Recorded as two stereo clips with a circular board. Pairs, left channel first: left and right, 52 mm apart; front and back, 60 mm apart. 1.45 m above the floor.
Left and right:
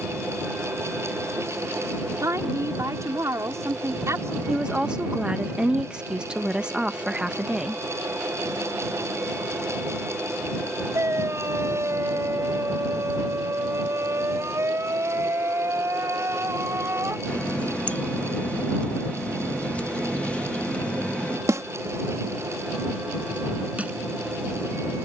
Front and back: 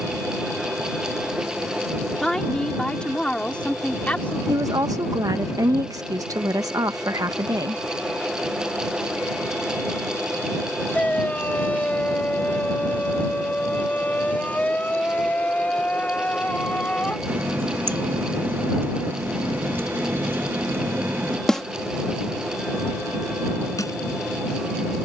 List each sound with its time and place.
2.2 s a woman speaking: 80° right; by 4.4 s 65° right
4.5 s a woman speaking: 165° right
10.9 s a shout: 65° right
17.3 s a running tap: 145° left
21.5 s a snare drum: 80° right
23.8 s crushing: 25° right